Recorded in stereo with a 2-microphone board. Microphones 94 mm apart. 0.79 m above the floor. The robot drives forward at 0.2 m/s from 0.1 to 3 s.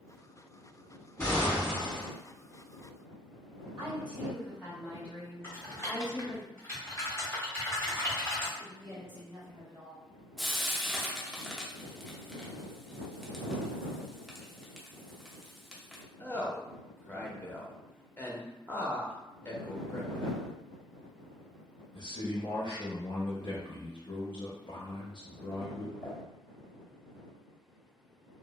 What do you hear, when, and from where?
1.2 s an explosion: 15° left (ahead or behind), 1.7 m
3.8 s a woman speaking: 15° right (ahead or behind), 1.7 m
5.4 s typing on a keyboard: 30° left (ahead or behind), 1.2 m
8.6 s a woman speaking: 30° right (ahead or behind), 1.7 m
10.4 s frying: 5° right (ahead or behind), 0.6 m
16.2 s a woman speaking: 20° left (ahead or behind), 0.6 m
21.9 s a man speaking: 50° left (ahead or behind), 0.5 m
26.0 s dishes clattering: 10° left (ahead or behind), 1.6 m